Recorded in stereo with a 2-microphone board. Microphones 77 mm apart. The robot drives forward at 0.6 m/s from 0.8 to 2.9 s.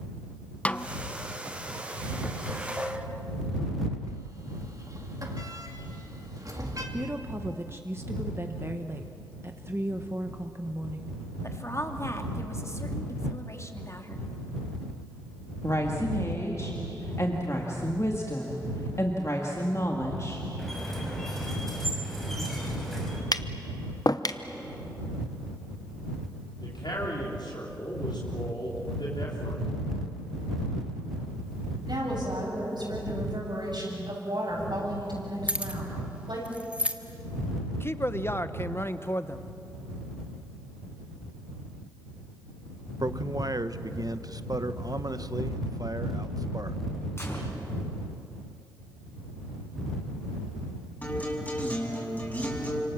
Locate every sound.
0.7 s a snare drum: 15° left (ahead or behind), 0.6 m; by 0.9 s 20° left (ahead or behind), 0.5 m
2.7 s dishes clattering: 15° right (ahead or behind), 4 m
4.1 s a sliding door: 50° right (ahead or behind), 2.5 m
6.9 s a woman speaking: 35° right (ahead or behind), 1.1 m
11.4 s a woman speaking: 40° left (ahead or behind), 2.5 m
15.6 s a woman speaking: 40° left (ahead or behind), 2.0 m
20.6 s a squeak: 5° left (ahead or behind), 5.5 m
23.3 s tapping: 55° left (ahead or behind), 0.8 m
26.6 s a man speaking: 70° left (ahead or behind), 4 m
31.8 s a woman speaking: 75° right (ahead or behind), 7.5 m
35.5 s keys jangling: 15° right (ahead or behind), 1.4 m
37.7 s a man speaking: 35° left (ahead or behind), 0.9 m
43.0 s a man speaking: 55° right (ahead or behind), 0.9 m
47.2 s a gunshot: 35° left (ahead or behind), 4.5 m
51.0 s a guitar: 25° left (ahead or behind), 5.5 m